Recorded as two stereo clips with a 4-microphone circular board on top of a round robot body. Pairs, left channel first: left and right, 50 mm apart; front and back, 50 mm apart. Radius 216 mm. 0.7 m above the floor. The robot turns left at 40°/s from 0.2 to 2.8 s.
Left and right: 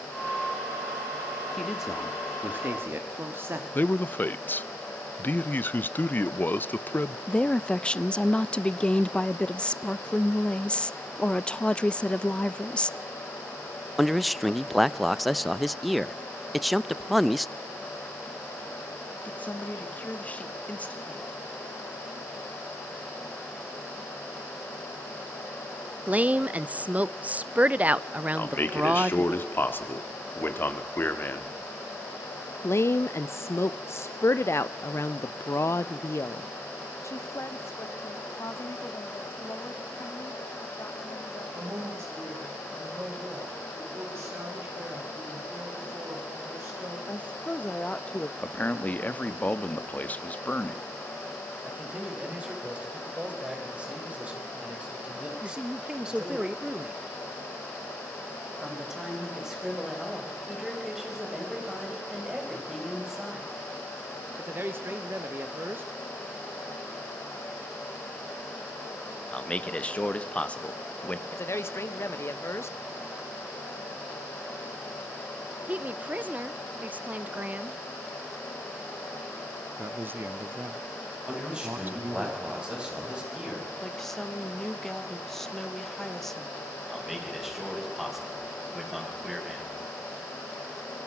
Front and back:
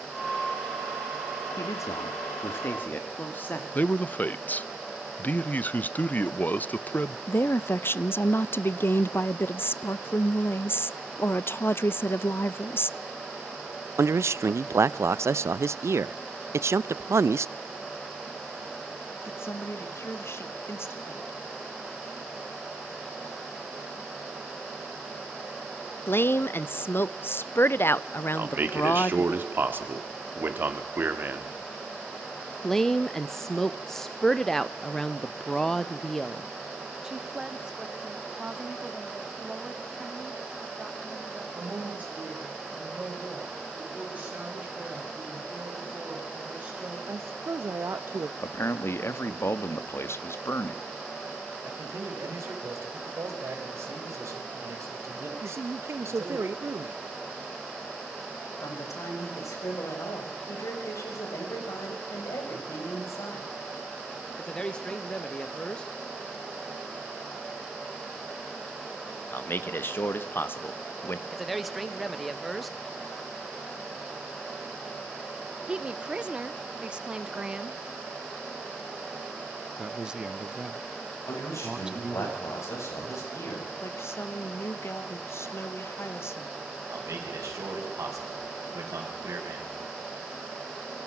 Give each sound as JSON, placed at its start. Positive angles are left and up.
{"t": 1.6, "sound": "a man speaking", "azimuth_deg": 0, "distance_m": 1.7}
{"t": 3.7, "sound": "a man speaking", "azimuth_deg": 50, "distance_m": 0.7}
{"t": 7.3, "sound": "a woman speaking", "azimuth_deg": 25, "distance_m": 0.6}
{"t": 14.0, "sound": "a man speaking", "azimuth_deg": 180, "distance_m": 0.7}
{"t": 19.2, "sound": "a woman speaking", "azimuth_deg": 30, "distance_m": 1.8}
{"t": 26.1, "sound": "a woman speaking", "azimuth_deg": -35, "distance_m": 0.7}
{"t": 28.4, "sound": "a man speaking", "azimuth_deg": 135, "distance_m": 2.0}
{"t": 32.6, "sound": "a woman speaking", "azimuth_deg": 80, "distance_m": 0.7}
{"t": 37.0, "sound": "a woman speaking", "azimuth_deg": 105, "distance_m": 2.0}
{"t": 41.5, "sound": "a woman speaking", "azimuth_deg": -120, "distance_m": 5.5}
{"t": 47.1, "sound": "a woman speaking", "azimuth_deg": 150, "distance_m": 0.9}
{"t": 48.4, "sound": "a man speaking", "azimuth_deg": 35, "distance_m": 1.3}
{"t": 51.6, "sound": "a man speaking", "azimuth_deg": -155, "distance_m": 4.5}
{"t": 55.4, "sound": "a man speaking", "azimuth_deg": -160, "distance_m": 1.1}
{"t": 58.6, "sound": "a woman speaking", "azimuth_deg": -10, "distance_m": 5.5}
{"t": 64.4, "sound": "a man speaking", "azimuth_deg": -65, "distance_m": 1.6}
{"t": 69.3, "sound": "a man speaking", "azimuth_deg": 30, "distance_m": 1.7}
{"t": 71.3, "sound": "a man speaking", "azimuth_deg": 90, "distance_m": 1.6}
{"t": 75.7, "sound": "a woman speaking", "azimuth_deg": -120, "distance_m": 1.2}
{"t": 79.8, "sound": "a man speaking", "azimuth_deg": -110, "distance_m": 0.6}
{"t": 81.3, "sound": "a man speaking", "azimuth_deg": -20, "distance_m": 7.5}
{"t": 83.8, "sound": "a woman speaking", "azimuth_deg": 10, "distance_m": 1.7}
{"t": 86.9, "sound": "a man speaking", "azimuth_deg": -175, "distance_m": 5.5}